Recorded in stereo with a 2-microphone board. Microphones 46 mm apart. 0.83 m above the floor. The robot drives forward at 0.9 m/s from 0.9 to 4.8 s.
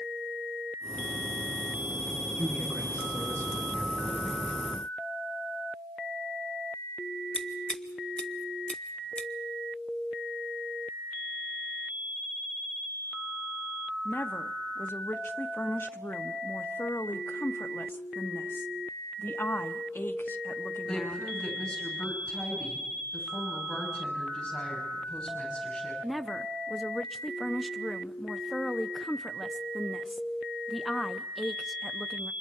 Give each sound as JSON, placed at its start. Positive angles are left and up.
{"t": 2.4, "sound": "a man speaking", "side_deg": -85, "distance_m": 8.5}
{"t": 7.3, "sound": "scissors", "side_deg": 25, "distance_m": 1.0}
{"t": 14.1, "sound": "a woman speaking", "side_deg": 50, "distance_m": 1.1}
{"t": 20.9, "sound": "a woman speaking", "side_deg": 20, "distance_m": 9.5}
{"t": 26.0, "sound": "a woman speaking", "side_deg": 0, "distance_m": 0.7}